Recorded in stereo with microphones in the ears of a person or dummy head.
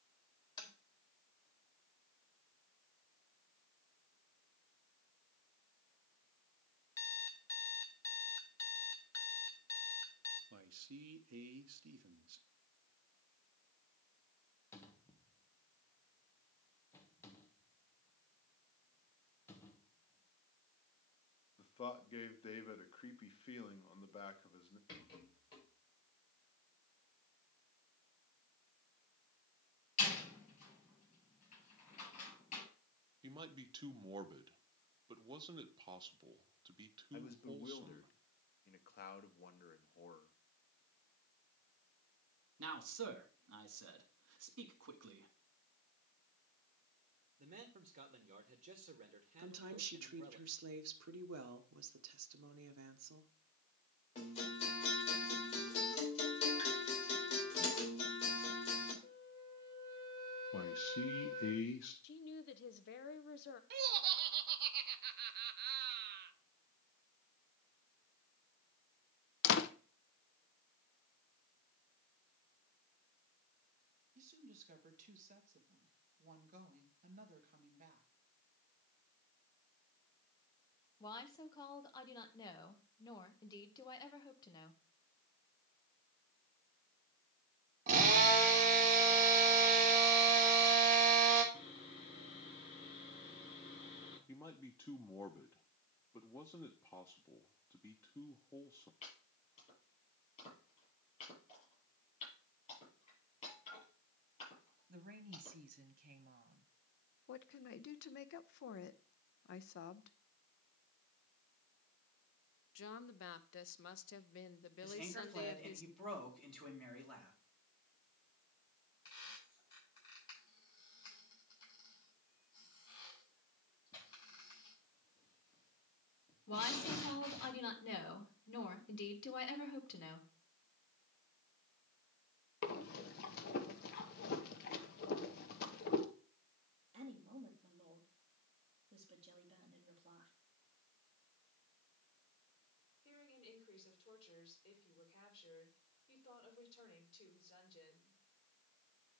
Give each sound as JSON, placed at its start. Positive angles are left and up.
{"t": 0.6, "sound": "tapping", "side_deg": 25, "distance_m": 1.8}
{"t": 7.0, "sound": "an alarm clock", "side_deg": 15, "distance_m": 1.2}
{"t": 10.5, "sound": "a man speaking", "side_deg": -85, "distance_m": 0.8}
{"t": 14.7, "sound": "a cupboard door", "side_deg": 15, "distance_m": 1.4}
{"t": 21.6, "sound": "a man speaking", "side_deg": 30, "distance_m": 0.8}
{"t": 24.9, "sound": "a rattle", "side_deg": 30, "distance_m": 5.5}
{"t": 30.0, "sound": "a door slam", "side_deg": 40, "distance_m": 7.0}
{"t": 33.2, "sound": "a man speaking", "side_deg": -20, "distance_m": 0.9}
{"t": 37.1, "sound": "a man speaking", "side_deg": 45, "distance_m": 0.8}
{"t": 42.6, "sound": "a man speaking", "side_deg": -75, "distance_m": 1.6}
{"t": 47.4, "sound": "a man speaking", "side_deg": -55, "distance_m": 0.9}
{"t": 49.4, "sound": "a woman speaking", "side_deg": -85, "distance_m": 1.0}
{"t": 54.1, "sound": "a guitar", "side_deg": 35, "distance_m": 3.0}
{"t": 59.0, "sound": "a flute", "side_deg": 30, "distance_m": 1.3}
{"t": 60.5, "sound": "a man speaking", "side_deg": 70, "distance_m": 0.8}
{"t": 62.0, "sound": "a woman speaking", "side_deg": 55, "distance_m": 0.6}
{"t": 63.7, "sound": "laughter", "side_deg": -50, "distance_m": 0.9}
{"t": 69.4, "sound": "a door slam", "side_deg": 60, "distance_m": 0.7}
{"t": 74.2, "sound": "a woman speaking", "side_deg": -40, "distance_m": 1.8}
{"t": 81.0, "sound": "a woman speaking", "side_deg": 25, "distance_m": 1.2}
{"t": 87.9, "sound": "a drill", "side_deg": -40, "distance_m": 2.5}
{"t": 91.5, "sound": "sawing", "side_deg": 35, "distance_m": 6.5}
{"t": 94.3, "sound": "a man speaking", "side_deg": 10, "distance_m": 0.6}
{"t": 99.0, "sound": "chopping", "side_deg": 35, "distance_m": 7.0}
{"t": 104.9, "sound": "a woman speaking", "side_deg": -50, "distance_m": 1.1}
{"t": 107.3, "sound": "a woman speaking", "side_deg": 55, "distance_m": 0.6}
{"t": 112.8, "sound": "a woman speaking", "side_deg": 65, "distance_m": 0.7}
{"t": 114.8, "sound": "a man speaking", "side_deg": 5, "distance_m": 3.5}
{"t": 119.0, "sound": "a squeak", "side_deg": 30, "distance_m": 6.5}
{"t": 123.9, "sound": "tearing paper", "side_deg": 20, "distance_m": 3.0}
{"t": 126.5, "sound": "a woman speaking", "side_deg": 65, "distance_m": 1.6}
{"t": 132.6, "sound": "breathing", "side_deg": 55, "distance_m": 1.0}
{"t": 136.9, "sound": "a woman speaking", "side_deg": -30, "distance_m": 2.5}
{"t": 143.1, "sound": "a woman speaking", "side_deg": 35, "distance_m": 4.0}